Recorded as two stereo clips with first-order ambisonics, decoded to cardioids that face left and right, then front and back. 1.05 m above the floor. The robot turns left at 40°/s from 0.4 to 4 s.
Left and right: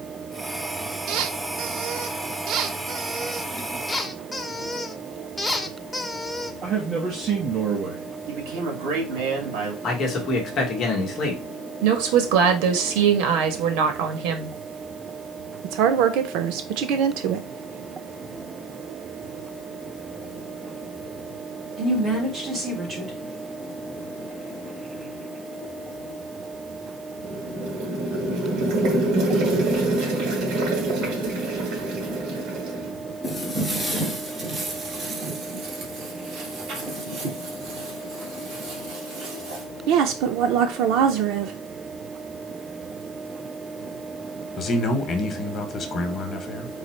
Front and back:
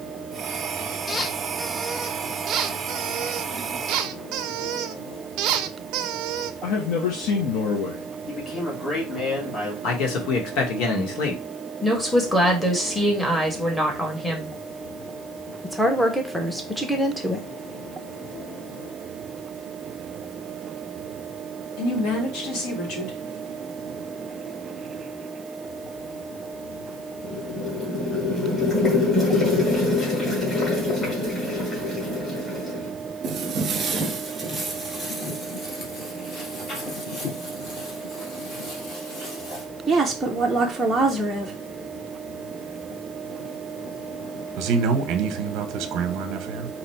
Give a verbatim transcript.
I have never seen Norway. He became a great man by... I guess if we expect to get any sleep. Noakes was glad those seeing eyes were not on him. It's hard work at first, but you get into it. And you managed to see Richard? Yes, but what luck for Lazarev. Does he know anything about this Grantline affair?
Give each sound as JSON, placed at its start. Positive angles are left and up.
{"t": 1.1, "sound": "a squeak", "azimuth_deg": -70, "distance_m": 0.5}
{"t": 6.6, "sound": "a man speaking", "azimuth_deg": -30, "distance_m": 0.9}
{"t": 8.3, "sound": "a man speaking", "azimuth_deg": -70, "distance_m": 2.5}
{"t": 9.8, "sound": "a man speaking", "azimuth_deg": 35, "distance_m": 1.4}
{"t": 11.8, "sound": "a woman speaking", "azimuth_deg": -80, "distance_m": 1.2}
{"t": 15.6, "sound": "a woman speaking", "azimuth_deg": -90, "distance_m": 0.7}
{"t": 21.8, "sound": "a woman speaking", "azimuth_deg": -20, "distance_m": 2.0}
{"t": 27.2, "sound": "boiling", "azimuth_deg": -60, "distance_m": 2.0}
{"t": 33.2, "sound": "footsteps", "azimuth_deg": 170, "distance_m": 1.1}
{"t": 39.9, "sound": "a woman speaking", "azimuth_deg": -95, "distance_m": 0.5}
{"t": 44.6, "sound": "a man speaking", "azimuth_deg": 145, "distance_m": 0.9}